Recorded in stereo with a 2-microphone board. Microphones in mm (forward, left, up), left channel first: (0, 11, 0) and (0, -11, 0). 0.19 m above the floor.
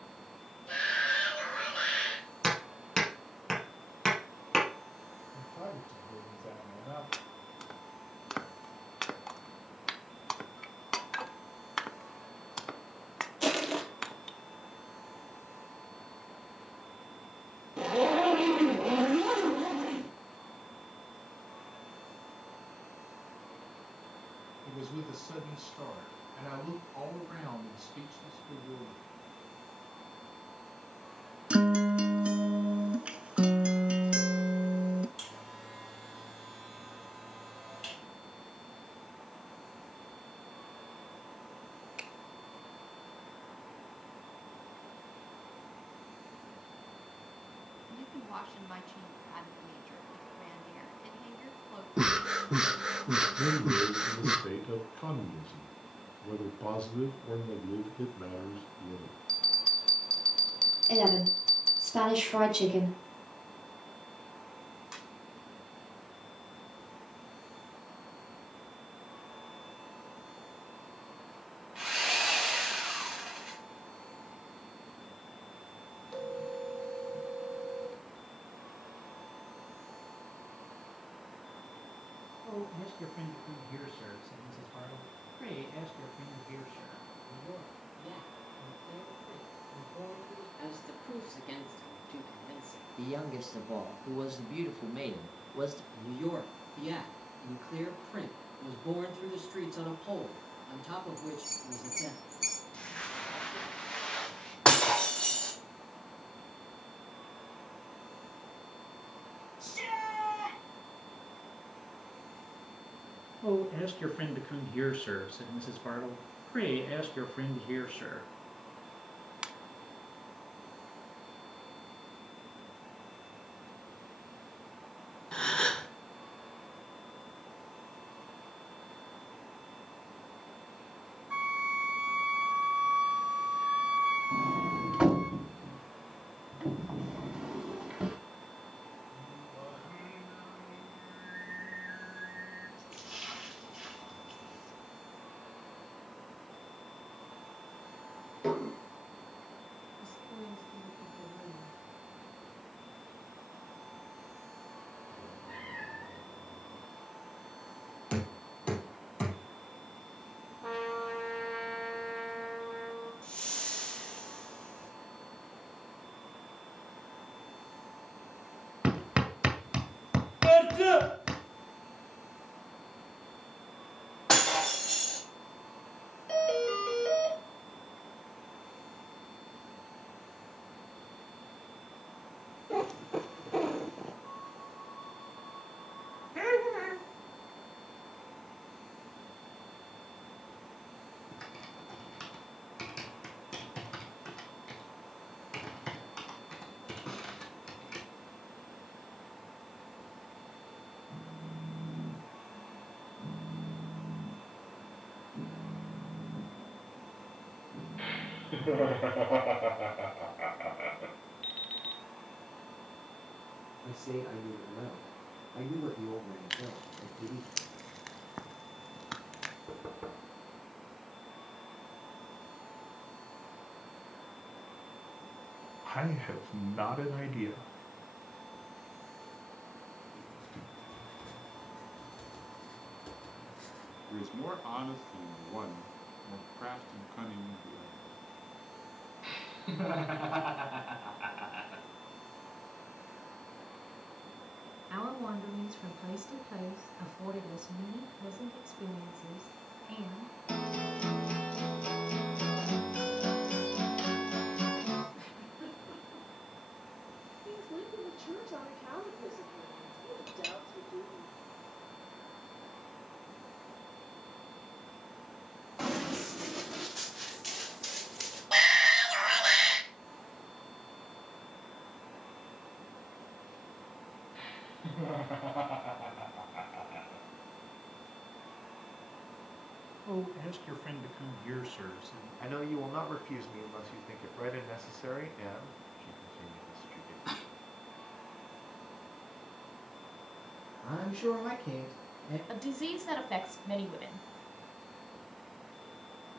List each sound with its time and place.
0.7 s a shout: 60° left (ahead or behind), 3 m
2.4 s hammering: 25° left (ahead or behind), 4.5 m
5.3 s a man speaking: 45° left (ahead or behind), 4.5 m
7.1 s chopping: 15° left (ahead or behind), 0.6 m
13.4 s crushing: centre (ahead or behind), 1.7 m
17.8 s a zipper: 40° right (ahead or behind), 1.4 m
24.6 s a man speaking: 15° right (ahead or behind), 1.4 m
31.5 s a guitar: 60° right (ahead or behind), 0.7 m
35.2 s a buzzer: centre (ahead or behind), 5.5 m
42.0 s a finger snap: 40° right (ahead or behind), 1.0 m
47.9 s a woman speaking: 20° left (ahead or behind), 1.6 m
52.0 s breathing: 25° right (ahead or behind), 0.9 m
53.4 s a man speaking: 50° left (ahead or behind), 1.9 m
59.3 s a bell: 40° left (ahead or behind), 1.0 m
60.9 s a woman speaking: 15° right (ahead or behind), 4 m
64.9 s a ringtone: 25° right (ahead or behind), 4.5 m
71.8 s sawing: 15° right (ahead or behind), 4 m
76.1 s a phone ringing: 5° right (ahead or behind), 3 m
82.4 s a man speaking: 25° left (ahead or behind), 1.5 m
87.2 s a man speaking: 15° right (ahead or behind), 5 m
90.6 s a man speaking: 50° left (ahead or behind), 3.5 m
93.0 s a man speaking: 20° right (ahead or behind), 1.4 m
95.9 s a man speaking: 20° right (ahead or behind), 2.5 m
101.2 s a bell: 20° right (ahead or behind), 1.5 m
102.7 s footsteps: 55° left (ahead or behind), 0.7 m; by 104.5 s 45° left (ahead or behind), 2 m
104.7 s breaking glass: 45° left (ahead or behind), 1.8 m
109.6 s a shout: 15° left (ahead or behind), 5 m
113.4 s a man speaking: 60° left (ahead or behind), 2.5 m
119.4 s a ringtone: 45° right (ahead or behind), 0.5 m
125.3 s a gasp: 35° left (ahead or behind), 1.0 m
131.3 s a flute: 50° right (ahead or behind), 0.6 m
134.3 s a sliding door: 35° right (ahead or behind), 1.6 m
139.1 s singing: 20° left (ahead or behind), 4 m
142.8 s a splash: 30° right (ahead or behind), 5.5 m
148.4 s dishes clattering: 15° left (ahead or behind), 2 m
150.0 s a woman speaking: 40° left (ahead or behind), 3 m
155.1 s a cat meowing: 65° left (ahead or behind), 1.4 m
158.1 s knocking: 60° left (ahead or behind), 3.5 m
160.6 s a trumpet: centre (ahead or behind), 1.6 m
163.2 s a whoosh: 50° left (ahead or behind), 1.4 m
168.8 s hammering: 50° right (ahead or behind), 1.8 m
170.4 s a scream: 40° left (ahead or behind), 2.5 m
174.3 s breaking glass: 30° left (ahead or behind), 3.5 m
176.3 s a doorbell: 40° left (ahead or behind), 2.5 m
182.7 s a cat meowing: 25° left (ahead or behind), 1.1 m
184.2 s a flute: 55° left (ahead or behind), 1.3 m
186.3 s laughter: 20° left (ahead or behind), 1.5 m
191.3 s typing on a keyboard: 30° left (ahead or behind), 2 m
197.1 s a snare drum: 25° left (ahead or behind), 1.6 m
201.1 s a phone buzzing: 60° left (ahead or behind), 2.5 m
208.0 s laughter: 55° left (ahead or behind), 3.5 m
211.4 s an alarm clock: 45° left (ahead or behind), 1.2 m
213.8 s a man speaking: 15° right (ahead or behind), 3 m
216.5 s tearing paper: 15° left (ahead or behind), 0.7 m
219.7 s knocking: 40° right (ahead or behind), 1.5 m
225.8 s a man speaking: 10° left (ahead or behind), 1.1 m
230.1 s writing: 50° left (ahead or behind), 3.5 m
234.1 s a man speaking: 15° right (ahead or behind), 1.4 m
239.2 s laughter: 10° right (ahead or behind), 2 m
244.9 s a woman speaking: 50° right (ahead or behind), 1.7 m
250.5 s a guitar: 65° left (ahead or behind), 2.5 m
255.1 s a giggle: 45° left (ahead or behind), 4.5 m
257.4 s a woman speaking: 10° right (ahead or behind), 5 m
260.3 s a clink: 20° right (ahead or behind), 0.6 m
265.8 s running footsteps: 5° left (ahead or behind), 2 m; by 268.4 s 10° left (ahead or behind), 4 m
268.5 s a shout: 20° right (ahead or behind), 1.0 m
274.4 s laughter: 30° left (ahead or behind), 1.6 m
280.1 s a man speaking: 15° right (ahead or behind), 1.1 m
282.4 s a man speaking: 25° left (ahead or behind), 1.5 m
287.2 s a cough: 5° left (ahead or behind), 1.0 m
290.8 s a man speaking: 40° left (ahead or behind), 3 m
292.5 s a woman speaking: 15° left (ahead or behind), 1.6 m